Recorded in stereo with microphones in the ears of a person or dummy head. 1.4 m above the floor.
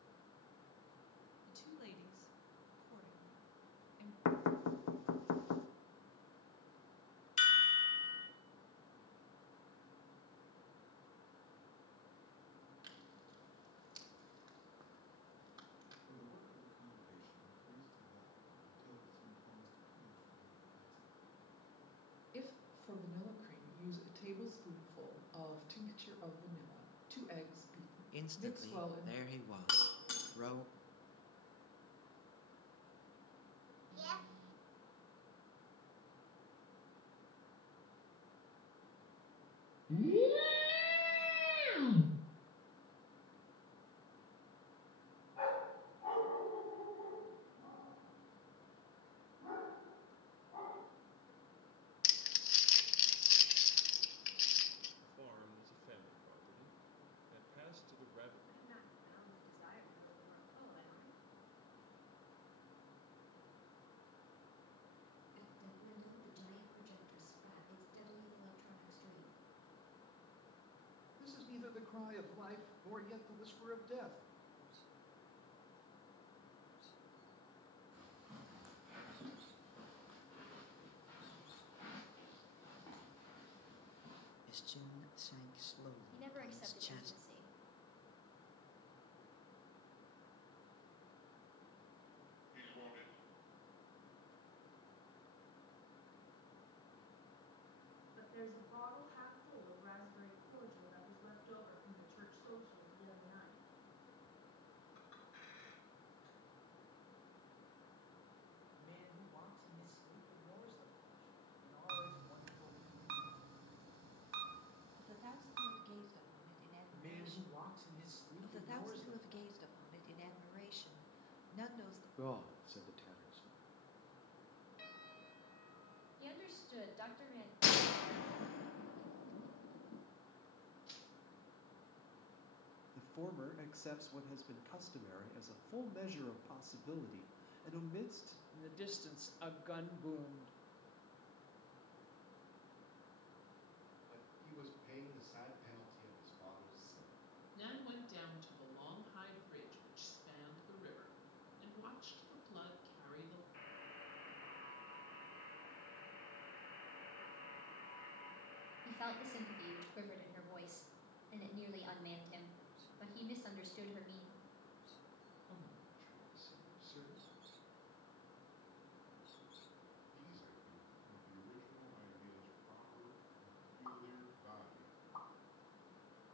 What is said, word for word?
The two ladies, accordingly, embarked. If for vanilla cream, use a tablespoonful of tincture of vanilla, two eggs beaten. Instantly, mix well and there he was. Row. Yeah. To the rabbit. I have not found the desired milligram. Oh, am I? At Dead Window, the giant projector spat its deadly electronic stream. This is neither the cry of life, nor yet the whisper of death. His chin sank slowly. He never accepted intimacy. He's wounded. But there's a bottle half full of raspberry cordial that was left over from the church social the other night. The man who wants in his sleep ignores the flesh, and ours wonderful beauty. Of the thousand who have gazed upon it in admiration, the man who walks in his sleep of the thousand who have gazed upon it in admiration, none knows the God, said the tattered soul. He understood. Doctor Van. The former accepts what has been customary as a full measure of possibility and omits to... In the distance, a gun boomed. But he was paying the sad penalty of his father's sin. Nan went down to the long high bridge which spanned the river and watched the flood carry the... He felt the sympathy which quivered in her voice, and it nearly unmanned him, but he misunderstood her meaning. How long are you trying to save, sir? These, I think, are the original ideas proper nuclear body.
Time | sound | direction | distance
1.5 | a woman speaking | 75° left (ahead or behind) | 1.1 m
4.2 | knocking | 85° left | 0.6 m
7.4 | a chime | 40° left (ahead or behind) | 0.6 m
12.8 | tearing paper | 20° right (ahead or behind) | 0.7 m
16.1 | a man speaking | 50° left (ahead or behind) | 5 m
22.3 | a woman speaking | 10° left (ahead or behind) | 1.9 m
28.1 | a man speaking | 70° left (ahead or behind) | 0.8 m
29.6 | breaking glass | 60° left (ahead or behind) | 1.3 m
33.9 | a child speaking | 70° right (ahead or behind) | 0.6 m
39.9 | a scream | 30° left (ahead or behind) | 1.9 m
45.4 | a dog barking | 40° left (ahead or behind) | 2.5 m
52.0 | crumpling | 65° left (ahead or behind) | 0.6 m
55.0 | a man speaking | 40° right (ahead or behind) | 0.7 m
58.5 | a woman speaking | 45° left (ahead or behind) | 2 m
65.3 | a woman speaking | 85° left | 3.5 m
71.2 | a man speaking | centre (ahead or behind) | 1.4 m
77.9 | footsteps | 10° right (ahead or behind) | 3 m
84.5 | a man speaking | 65° left (ahead or behind) | 0.7 m
86.1 | a woman speaking | 5° left (ahead or behind) | 1.2 m
92.5 | a man speaking | 65° left (ahead or behind) | 2.0 m
98.2 | a woman speaking | 65° left (ahead or behind) | 4 m
105.0 | a clink | 70° left (ahead or behind) | 3.5 m
108.8 | a man speaking | 30° left (ahead or behind) | 2 m
111.9 | a camera shutter | 60° right (ahead or behind) | 0.8 m
115.0 | a woman speaking | 25° right (ahead or behind) | 1.3 m
116.9 | a man speaking | 5° left (ahead or behind) | 1.7 m
118.4 | a woman speaking | 40° left (ahead or behind) | 0.9 m
122.2 | a man speaking | 10° left (ahead or behind) | 0.5 m
124.8 | a piano | 50° left (ahead or behind) | 1.8 m
126.2 | a woman speaking | 20° left (ahead or behind) | 1.9 m
127.6 | a gunshot | 65° left (ahead or behind) | 0.6 m
130.9 | crushing | 25° left (ahead or behind) | 1.6 m
132.9 | a man speaking | 10° left (ahead or behind) | 0.8 m
138.5 | a woman speaking | 5° left (ahead or behind) | 0.8 m
144.1 | a man speaking | 10° left (ahead or behind) | 4 m
147.6 | a woman speaking | 80° left | 1.5 m
153.5 | a buzzer | 70° left (ahead or behind) | 4 m
158.8 | a woman speaking | 20° left (ahead or behind) | 2 m
165.5 | a man speaking | 35° left (ahead or behind) | 5 m
170.1 | a man speaking | 30° left (ahead or behind) | 3.5 m
173.8 | a pop | 70° left (ahead or behind) | 2.5 m